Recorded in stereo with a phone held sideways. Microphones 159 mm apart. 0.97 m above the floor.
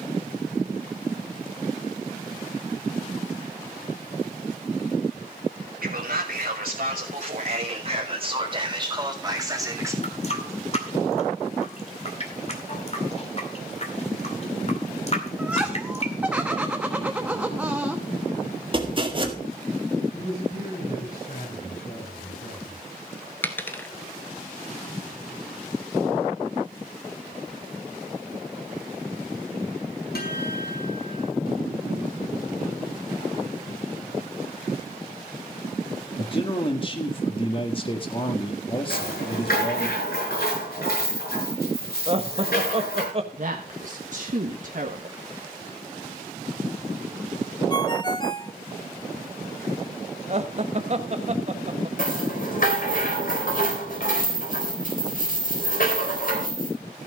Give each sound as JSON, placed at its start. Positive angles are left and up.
{"t": 5.8, "sound": "a man speaking", "side_deg": -70, "distance_m": 1.8}
{"t": 10.0, "sound": "a running tap", "side_deg": 45, "distance_m": 2.5}
{"t": 15.4, "sound": "laughter", "side_deg": -10, "distance_m": 1.3}
{"t": 18.7, "sound": "chopping", "side_deg": -30, "distance_m": 1.9}
{"t": 20.1, "sound": "a man speaking", "side_deg": 55, "distance_m": 6.0}
{"t": 23.4, "sound": "a dropped coin", "side_deg": 15, "distance_m": 1.1}
{"t": 30.1, "sound": "a guitar", "side_deg": 85, "distance_m": 4.0}
{"t": 36.2, "sound": "a man speaking", "side_deg": 35, "distance_m": 1.6}
{"t": 38.9, "sound": "a rattle", "side_deg": 70, "distance_m": 7.0}
{"t": 42.1, "sound": "laughter", "side_deg": -40, "distance_m": 1.5}
{"t": 43.4, "sound": "a woman speaking", "side_deg": -55, "distance_m": 1.4}
{"t": 47.7, "sound": "a ringtone", "side_deg": 25, "distance_m": 1.2}
{"t": 50.3, "sound": "laughter", "side_deg": -45, "distance_m": 1.4}
{"t": 52.0, "sound": "a rattle", "side_deg": 60, "distance_m": 4.0}